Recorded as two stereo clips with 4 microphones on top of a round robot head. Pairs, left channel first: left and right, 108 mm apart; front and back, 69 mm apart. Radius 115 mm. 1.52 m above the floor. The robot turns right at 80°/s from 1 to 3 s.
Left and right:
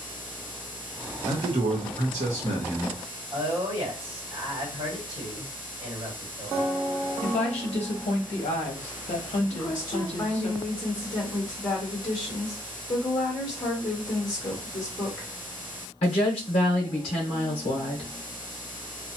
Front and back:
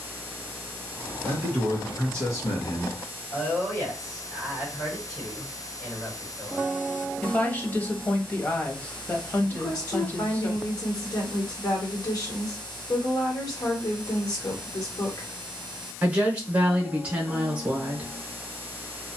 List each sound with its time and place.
1.3 s a man speaking: 150° right, 0.8 m; by 3.0 s 10° right, 0.8 m
3.3 s a woman speaking: 40° right, 1.8 m
7.2 s a woman speaking: 65° left, 1.0 m
9.5 s a woman speaking: 30° left, 1.2 m
16.0 s a woman speaking: 110° left, 0.8 m